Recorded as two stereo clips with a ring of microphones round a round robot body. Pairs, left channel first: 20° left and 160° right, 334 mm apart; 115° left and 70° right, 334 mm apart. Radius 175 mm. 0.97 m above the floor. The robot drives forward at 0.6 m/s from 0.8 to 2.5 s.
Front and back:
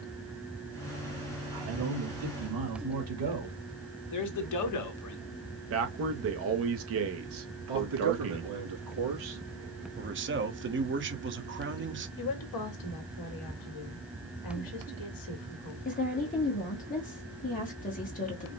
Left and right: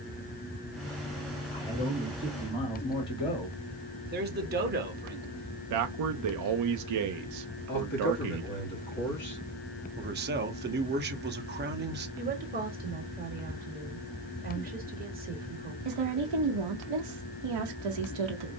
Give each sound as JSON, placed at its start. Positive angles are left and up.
{"t": 1.5, "sound": "a man speaking", "azimuth_deg": -170, "distance_m": 1.3}
{"t": 4.1, "sound": "a man speaking", "azimuth_deg": -5, "distance_m": 1.2}
{"t": 5.7, "sound": "a man speaking", "azimuth_deg": -105, "distance_m": 0.6}
{"t": 7.7, "sound": "a man speaking", "azimuth_deg": 170, "distance_m": 2.5}
{"t": 10.0, "sound": "a man speaking", "azimuth_deg": -115, "distance_m": 0.9}
{"t": 12.2, "sound": "a woman speaking", "azimuth_deg": -5, "distance_m": 1.7}
{"t": 15.8, "sound": "a woman speaking", "azimuth_deg": -45, "distance_m": 0.9}